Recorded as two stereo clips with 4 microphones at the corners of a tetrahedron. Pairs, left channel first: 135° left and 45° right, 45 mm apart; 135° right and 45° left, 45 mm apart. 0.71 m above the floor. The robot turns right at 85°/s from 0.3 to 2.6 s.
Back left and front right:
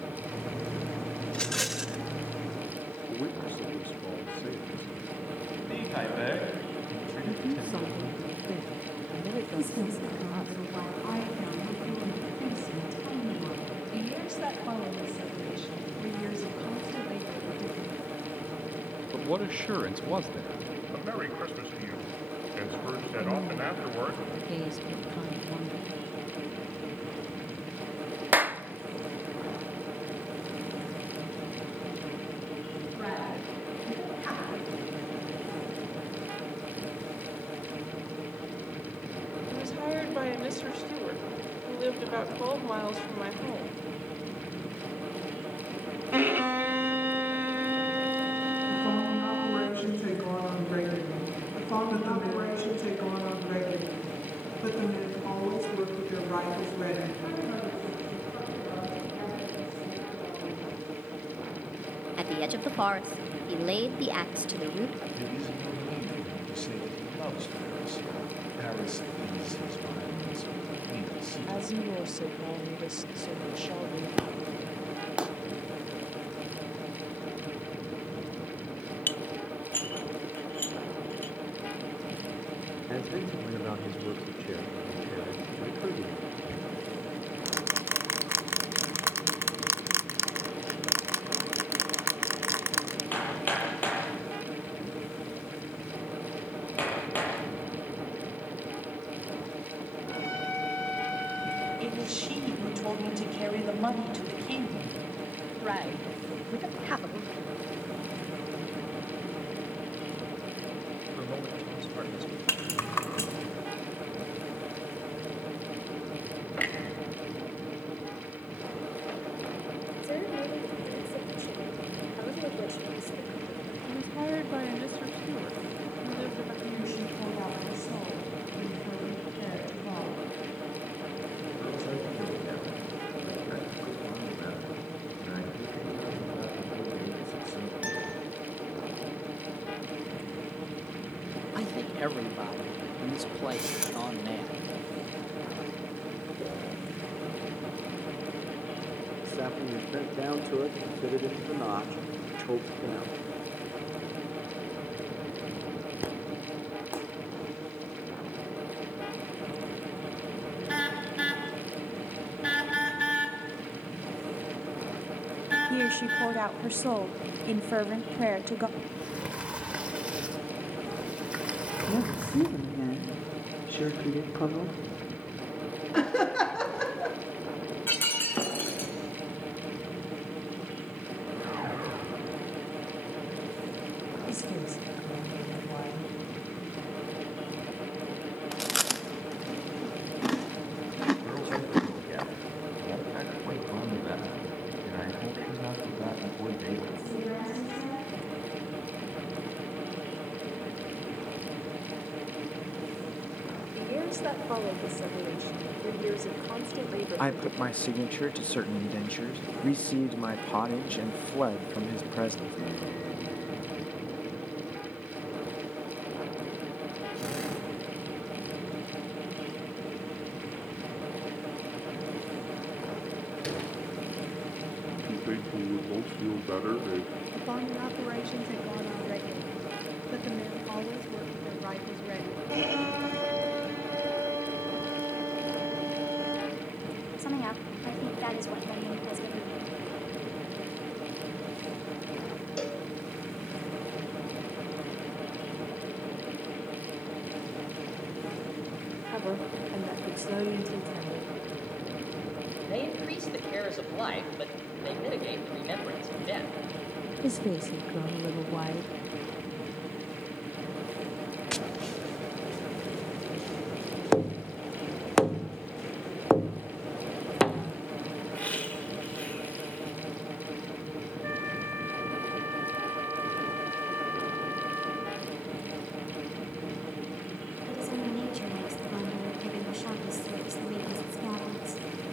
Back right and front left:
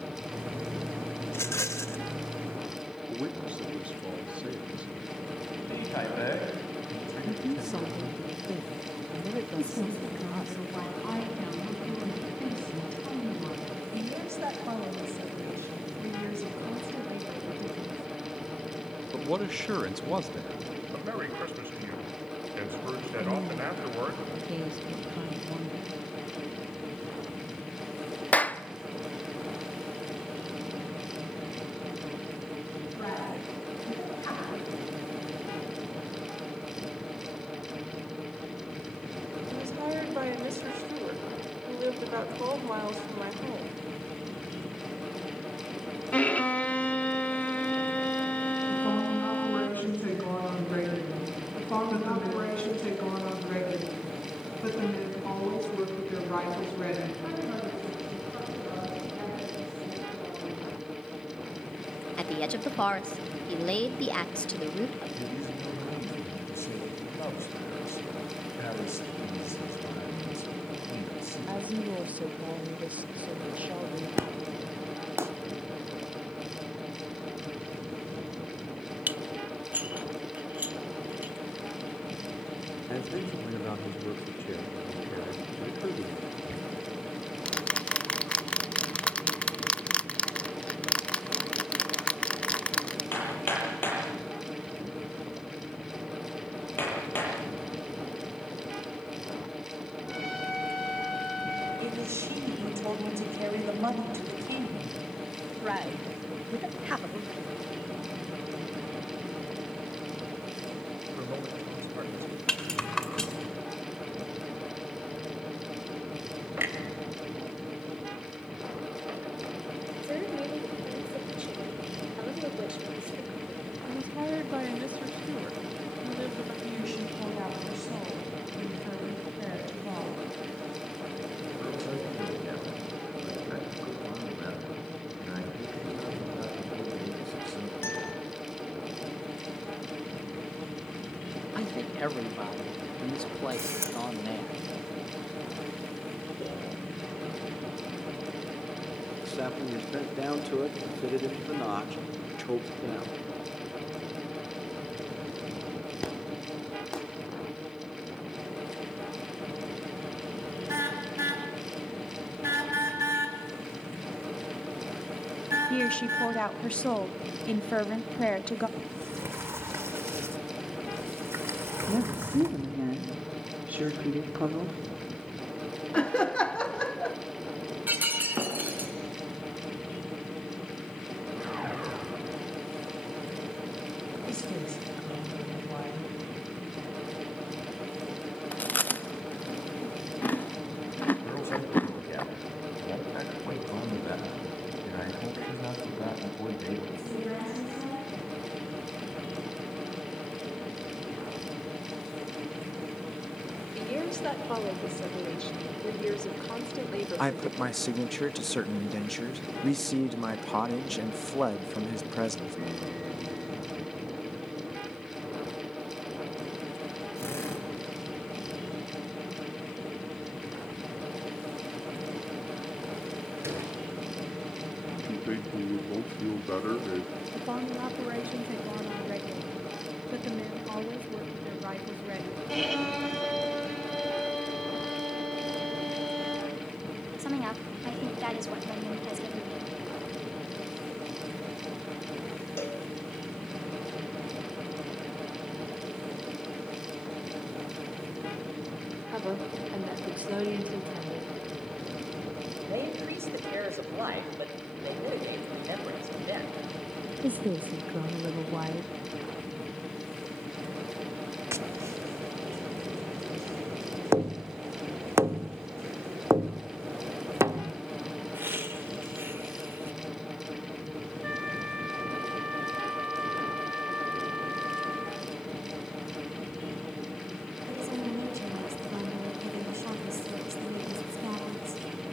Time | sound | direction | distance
1.3 | a rattle | 165° right | 0.9 m
3.1 | a man speaking | 105° left | 1.0 m
5.7 | a man speaking | 150° right | 4 m
7.2 | a man speaking | 20° right | 0.6 m
9.6 | a woman speaking | 70° right | 6.5 m
11.0 | a woman speaking | 160° left | 7 m
13.9 | a woman speaking | 25° left | 5 m
19.1 | a man speaking | 25° right | 0.5 m
20.9 | a man speaking | 10° left | 4 m
23.2 | a woman speaking | 40° left | 0.6 m
28.3 | a clap | 80° right | 0.8 m
33.0 | a man speaking | 140° right | 8 m
39.5 | a woman speaking | 30° left | 2.5 m
46.1 | a violin | 75° right | 1.3 m
48.7 | a woman speaking | 175° left | 8 m
51.6 | a woman speaking | 160° left | 8 m
57.2 | a woman speaking | 125° left | 8 m
62.2 | a woman speaking | 80° right | 0.9 m
65.2 | a man speaking | 155° right | 4 m
71.5 | a woman speaking | 15° left | 0.5 m
74.2 | an explosion | 20° left | 0.8 m
79.1 | dishes clattering | 95° left | 0.7 m
82.9 | a man speaking | 105° right | 1.8 m
86.5 | ticking | 70° right | 0.6 m
93.1 | hammering | 175° right | 9 m
100.1 | a trumpet | 135° left | 9 m
101.8 | a man speaking | 30° left | 4.5 m
105.6 | a man speaking | 10° right | 0.7 m
111.2 | a man speaking | 30° left | 3.5 m
112.5 | a rattle | 150° left | 2.5 m
116.6 | a clunk | 80° left | 3 m
120.0 | a woman speaking | 115° left | 2.5 m
123.9 | a woman speaking | 5° right | 1.4 m
126.6 | a woman speaking | 130° left | 5 m
131.6 | a man speaking | 140° left | 6.5 m
137.8 | a guitar | 105° right | 4 m
141.6 | a man speaking | 125° right | 0.7 m
143.5 | a camera shutter | 30° left | 5 m
146.4 | a whoosh | 110° right | 7 m
149.2 | a man speaking | 40° right | 1.8 m
156.0 | an explosion | 65° right | 2.5 m
160.7 | a car horn | 25° left | 5 m
165.7 | a woman speaking | 70° right | 1.1 m
168.8 | a sliding door | 20° left | 1.6 m
171.9 | a woman speaking | 95° left | 2 m
175.9 | laughter | 175° right | 0.5 m
177.9 | breaking glass | 95° left | 4.5 m
181.3 | a whoosh | 30° right | 0.7 m
184.3 | a woman speaking | 155° left | 3 m
188.5 | chewing | 135° right | 0.8 m
191.2 | a man speaking | 100° right | 5 m
196.9 | a woman speaking | 145° left | 9.5 m
203.8 | a woman speaking | 65° right | 2.5 m
207.2 | a man speaking | 145° left | 0.7 m
212.6 | a piano | 125° left | 4.5 m
217.2 | a drill | 150° right | 4.5 m
223.4 | a door slam | 75° left | 10 m
224.9 | a man speaking | 85° right | 1.0 m
227.3 | a woman speaking | 10° left | 1.0 m
232.5 | a violin | 40° right | 7.5 m
237.2 | a woman speaking | 125° left | 1.6 m
242.6 | a cowbell | 160° right | 1.7 m
249.1 | a woman speaking | 15° right | 2.5 m
252.7 | a man speaking | 70° left | 4 m
257.2 | a woman speaking | 60° left | 0.5 m
261.5 | tapping | 55° left | 0.6 m
268.3 | laughter | 80° left | 3 m
271.2 | a flute | 20° right | 2.5 m
277.7 | a woman speaking | 35° left | 5.5 m